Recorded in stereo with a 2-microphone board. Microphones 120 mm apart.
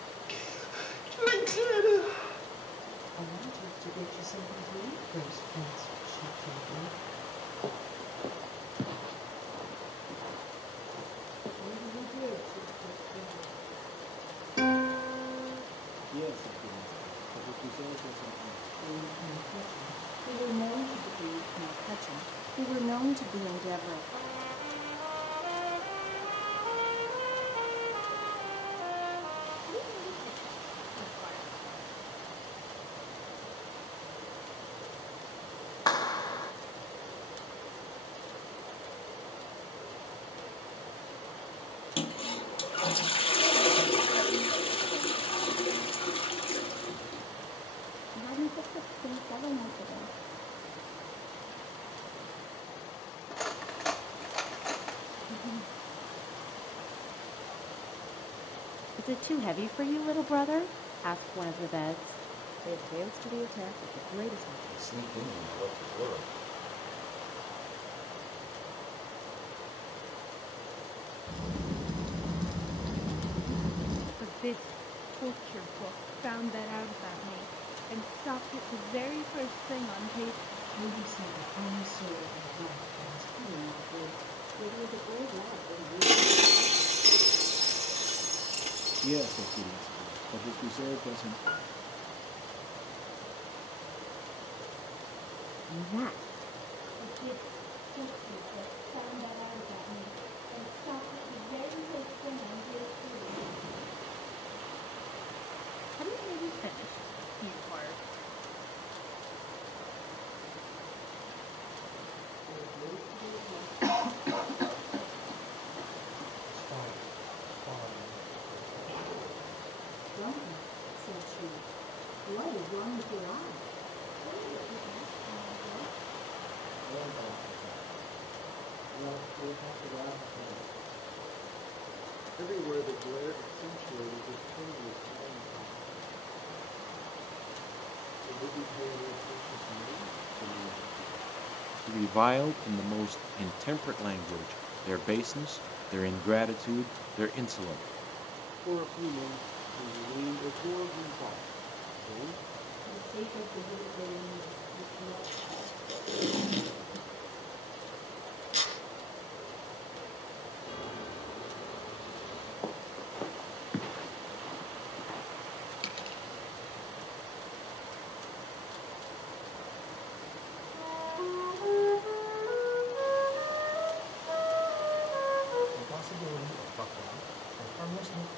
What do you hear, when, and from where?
0.3 s a sneeze: 10° left (ahead or behind), 2 m
3.1 s a woman speaking: 30° left (ahead or behind), 4 m
7.6 s footsteps: 50° right (ahead or behind), 5.5 m; by 11.5 s 25° right (ahead or behind), 4.5 m
11.6 s a woman speaking: 15° left (ahead or behind), 6.5 m
14.6 s a guitar: 35° right (ahead or behind), 5 m
16.1 s a man speaking: 55° right (ahead or behind), 1.2 m
18.8 s a woman speaking: 70° right (ahead or behind), 10 m
21.2 s a woman speaking: 30° right (ahead or behind), 1.1 m
24.1 s a trumpet: 65° right (ahead or behind), 3 m
29.7 s a woman speaking: 30° right (ahead or behind), 2 m
35.9 s a clap: 35° left (ahead or behind), 0.7 m
42.0 s a toilet flushing: 50° left (ahead or behind), 0.6 m
48.1 s a woman speaking: 40° left (ahead or behind), 1.4 m
53.3 s cutlery clinking: centre (ahead or behind), 0.6 m
55.2 s a giggle: 50° left (ahead or behind), 4 m
59.0 s a woman speaking: 15° left (ahead or behind), 0.8 m
62.6 s a woman speaking: 20° right (ahead or behind), 0.5 m
64.7 s a man speaking: 25° right (ahead or behind), 2.5 m
71.3 s a crack: 40° right (ahead or behind), 2.5 m
74.2 s a woman speaking: 10° left (ahead or behind), 0.8 m
80.5 s a woman speaking: 50° right (ahead or behind), 4 m
83.4 s a woman speaking: 65° right (ahead or behind), 1.5 m
86.0 s dishes clattering: 65° right (ahead or behind), 1.2 m
89.0 s a man speaking: centre (ahead or behind), 1.0 m
91.5 s a piano: 60° left (ahead or behind), 0.8 m
95.7 s a woman speaking: 15° left (ahead or behind), 0.7 m
97.0 s a woman speaking: 50° right (ahead or behind), 4 m
103.3 s an explosion: 45° right (ahead or behind), 8.5 m
106.0 s a woman speaking: 20° left (ahead or behind), 1.5 m
112.5 s a woman speaking: 45° right (ahead or behind), 5.5 m
113.8 s a cough: 25° right (ahead or behind), 1.6 m
116.5 s a man speaking: 55° right (ahead or behind), 3.5 m
118.7 s a sliding door: 65° right (ahead or behind), 8.5 m
120.2 s a woman speaking: 55° left (ahead or behind), 5.5 m
124.2 s a woman speaking: 85° right, 9.5 m
126.8 s a man speaking: 50° right (ahead or behind), 8.5 m
132.4 s a man speaking: 15° left (ahead or behind), 1.7 m
138.2 s a man speaking: 5° left (ahead or behind), 6 m
141.9 s a man speaking: centre (ahead or behind), 0.6 m
148.7 s a man speaking: 50° right (ahead or behind), 1.4 m
152.9 s a woman speaking: 40° right (ahead or behind), 8 m
155.2 s tape being pulled: 75° right (ahead or behind), 5 m
160.6 s a chime: 50° left (ahead or behind), 2 m
162.6 s footsteps: 15° left (ahead or behind), 3.5 m; by 165.2 s 5° right (ahead or behind), 2.5 m
165.8 s a dropped coin: 45° right (ahead or behind), 4 m
170.7 s a flute: 40° right (ahead or behind), 5 m
175.8 s a man speaking: 5° right (ahead or behind), 2.5 m